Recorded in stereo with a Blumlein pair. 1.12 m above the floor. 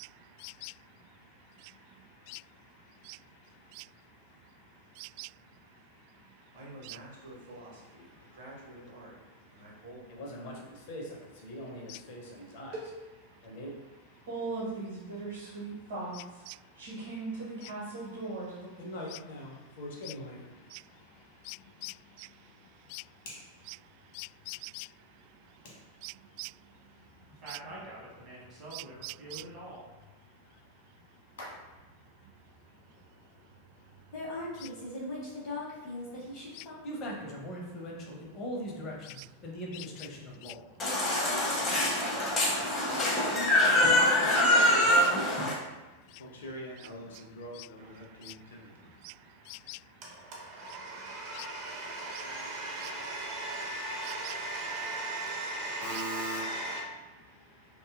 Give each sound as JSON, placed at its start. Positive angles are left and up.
{"t": 6.5, "sound": "a man speaking", "azimuth_deg": -55, "distance_m": 0.7}
{"t": 10.1, "sound": "a man speaking", "azimuth_deg": 50, "distance_m": 0.6}
{"t": 12.7, "sound": "a cowbell", "azimuth_deg": -50, "distance_m": 0.5}
{"t": 14.3, "sound": "a woman speaking", "azimuth_deg": -60, "distance_m": 0.8}
{"t": 18.8, "sound": "a man speaking", "azimuth_deg": 55, "distance_m": 0.6}
{"t": 23.2, "sound": "a finger snap", "azimuth_deg": 50, "distance_m": 0.8}
{"t": 27.3, "sound": "a man speaking", "azimuth_deg": -40, "distance_m": 0.8}
{"t": 31.4, "sound": "a clap", "azimuth_deg": 65, "distance_m": 1.1}
{"t": 34.1, "sound": "a woman speaking", "azimuth_deg": 50, "distance_m": 0.7}
{"t": 36.8, "sound": "a man speaking", "azimuth_deg": 30, "distance_m": 0.6}
{"t": 40.8, "sound": "a baby crying", "azimuth_deg": 25, "distance_m": 0.6}
{"t": 46.2, "sound": "a man speaking", "azimuth_deg": 65, "distance_m": 0.5}
{"t": 50.0, "sound": "a blender", "azimuth_deg": -40, "distance_m": 0.5}
{"t": 55.8, "sound": "a buzzer", "azimuth_deg": 70, "distance_m": 0.9}